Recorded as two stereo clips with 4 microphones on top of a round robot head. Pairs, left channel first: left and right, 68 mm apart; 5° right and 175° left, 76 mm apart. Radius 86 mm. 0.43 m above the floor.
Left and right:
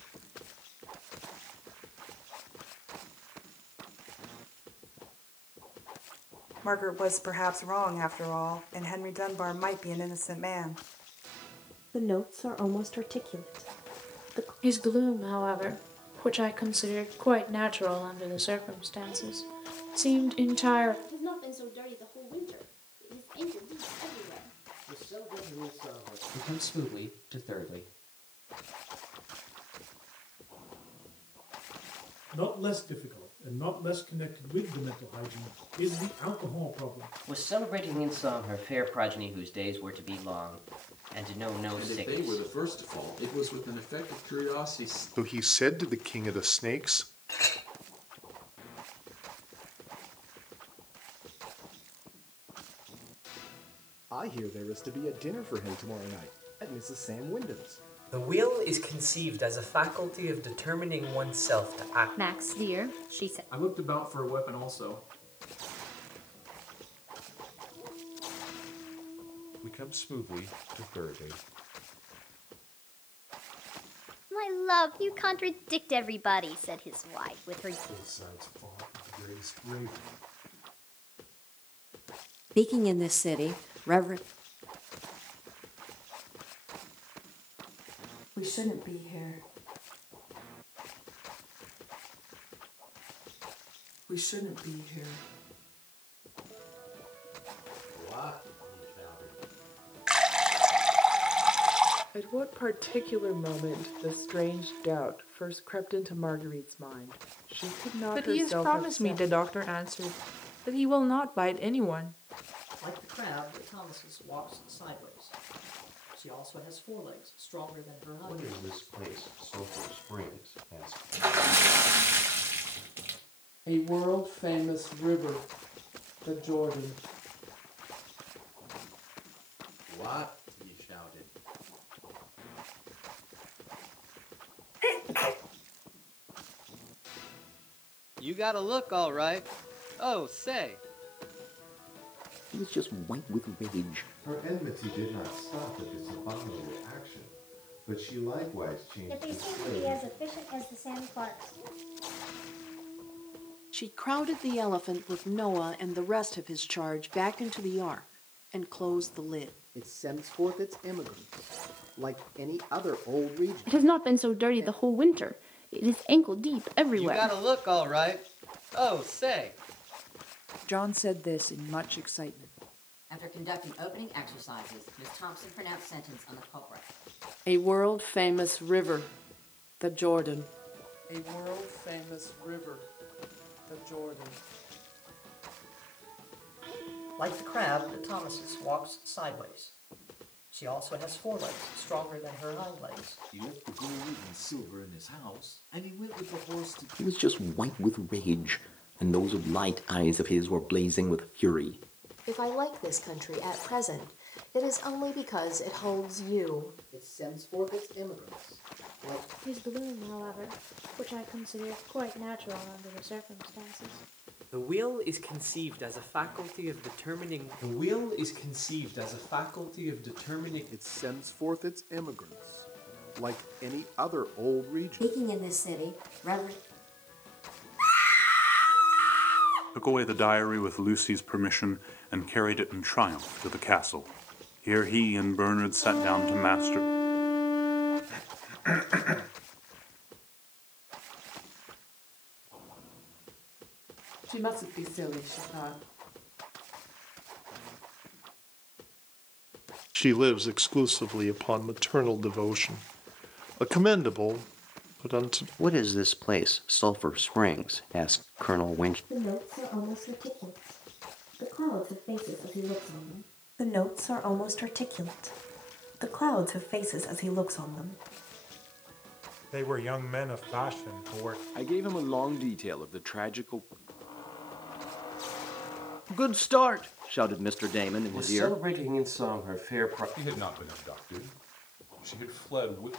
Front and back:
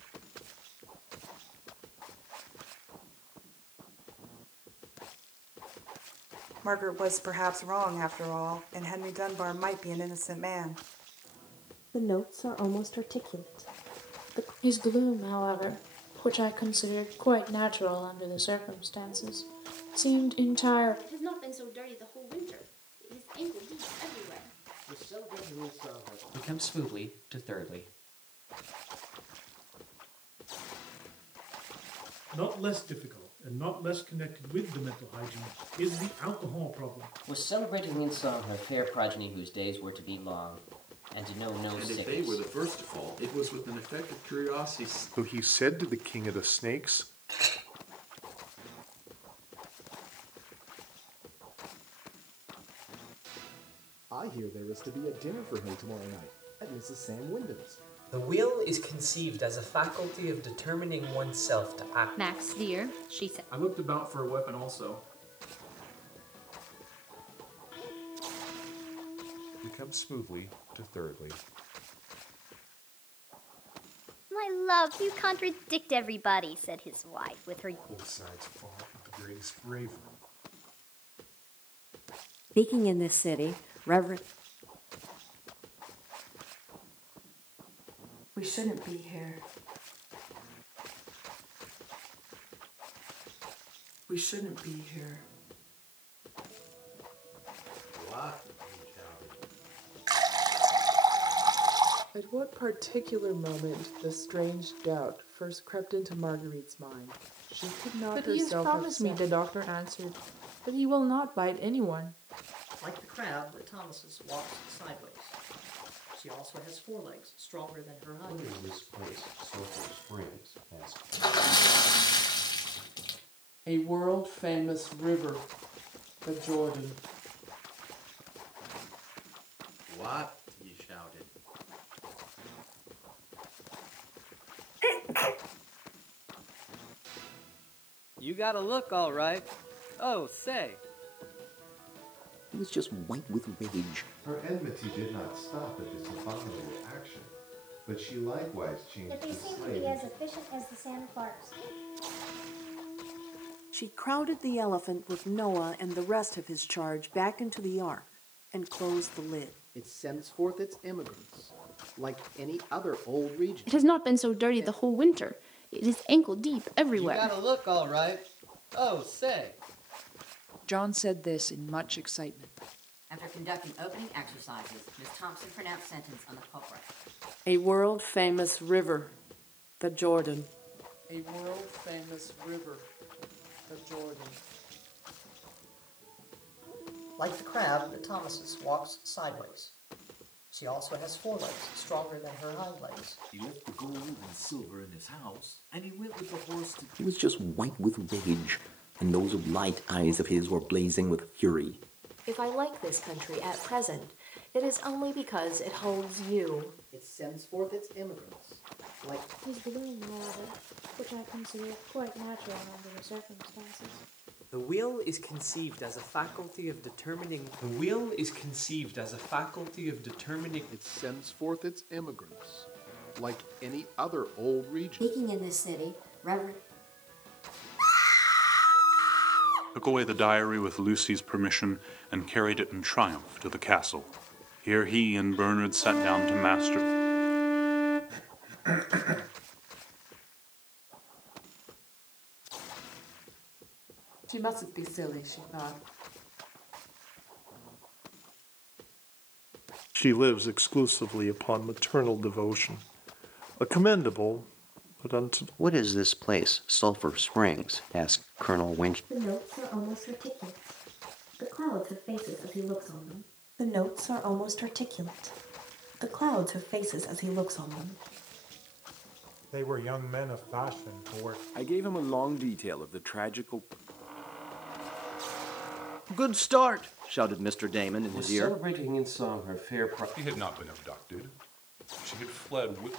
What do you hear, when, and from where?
6.6 s a woman speaking: 130° left, 2 m
11.9 s a woman speaking: 10° left, 1.2 m
14.6 s a woman speaking: 5° right, 2 m
21.1 s a woman speaking: 80° left, 7.5 m
24.9 s a man speaking: 95° left, 6 m
26.3 s a man speaking: 75° left, 4 m
32.3 s a man speaking: 100° left, 7 m
37.3 s a man speaking: 15° right, 3.5 m
41.8 s a man speaking: 115° left, 7 m
45.2 s a man speaking: 160° right, 1.3 m
47.3 s a clink: 130° left, 2.5 m
54.1 s a man speaking: 170° right, 1.5 m
58.1 s a man speaking: 140° right, 4 m
62.2 s a woman speaking: 115° right, 1.3 m
63.5 s a man speaking: 120° left, 5 m
69.6 s a man speaking: 40° left, 1.7 m
74.3 s a woman speaking: 45° left, 0.8 m
77.9 s a man speaking: 80° left, 8 m
82.6 s a woman speaking: 5° right, 0.9 m
88.4 s a woman speaking: 100° left, 2.5 m
94.1 s a woman speaking: 105° left, 7 m
98.0 s a man speaking: 70° left, 5.5 m
100.1 s a running tap: 170° right, 0.8 m
102.1 s a woman speaking: 155° left, 1.8 m
108.2 s a woman speaking: 170° left, 1.4 m
112.8 s a man speaking: 95° left, 7.5 m
118.2 s a man speaking: 160° left, 4 m
121.1 s a splash: 35° right, 2 m
123.7 s a woman speaking: 85° left, 3 m
129.9 s a man speaking: 95° left, 7 m
134.8 s a sneeze: 45° left, 1.4 m
138.2 s a man speaking: 30° right, 0.8 m
142.5 s a man speaking: 75° left, 1.1 m
144.2 s a man speaking: 100° left, 5.5 m
149.1 s a woman speaking: 130° left, 3 m
153.7 s a woman speaking: 20° left, 1.1 m
159.8 s a man speaking: 100° right, 1.1 m
163.7 s a woman speaking: 95° right, 0.7 m
166.9 s a man speaking: 170° right, 2.5 m
170.7 s a woman speaking: 70° left, 0.8 m
173.1 s a woman speaking: 115° left, 4.5 m
177.5 s a woman speaking: 45° left, 1.2 m
181.1 s a woman speaking: 135° left, 3 m
187.2 s a man speaking: 30° left, 3.5 m
193.3 s a man speaking: 60° left, 4 m
197.0 s a man speaking: 135° left, 1.6 m
202.3 s a woman speaking: 110° left, 2 m
206.9 s a man speaking: 115° left, 9.5 m
209.4 s a woman speaking: 160° right, 1.7 m
214.5 s a man speaking: 40° right, 1.8 m
217.6 s a man speaking: 75° left, 3.5 m
220.7 s a man speaking: 115° right, 1.0 m
225.0 s a woman speaking: 135° left, 4.5 m
227.8 s a scream: 30° left, 3 m
229.8 s a man speaking: 100° left, 0.9 m
235.8 s a flute: 75° left, 2.5 m
238.1 s throat clearing: 160° left, 3 m
244.3 s a woman speaking: 40° left, 3.5 m
249.9 s a man speaking: 15° right, 0.8 m
255.6 s a man speaking: 50° left, 0.8 m
259.1 s a woman speaking: 90° left, 7 m
263.6 s a woman speaking: 140° left, 3 m
269.5 s a man speaking: straight behind, 2.5 m
271.6 s a man speaking: 35° left, 0.8 m
273.9 s a squeak: 85° left, 2 m
276.1 s a man speaking: 115° left, 0.8 m
278.1 s a man speaking: 135° right, 3.5 m
280.2 s a man speaking: 90° left, 3 m